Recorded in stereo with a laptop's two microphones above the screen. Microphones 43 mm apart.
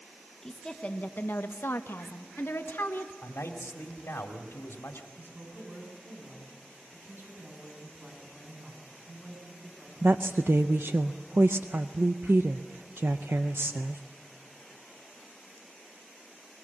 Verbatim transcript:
He stiffened at the note of sarcasm, and a retaliate... A night's sleep now will do as much... That's the day we shall hoist our blue Peter, Jack Harris said.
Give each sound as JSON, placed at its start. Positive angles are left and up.
{"t": 0.4, "sound": "a woman speaking", "side_deg": 10, "distance_m": 1.1}
{"t": 3.2, "sound": "a man speaking", "side_deg": 85, "distance_m": 2.5}
{"t": 5.2, "sound": "a woman speaking", "side_deg": -50, "distance_m": 8.5}
{"t": 10.0, "sound": "a woman speaking", "side_deg": -65, "distance_m": 0.5}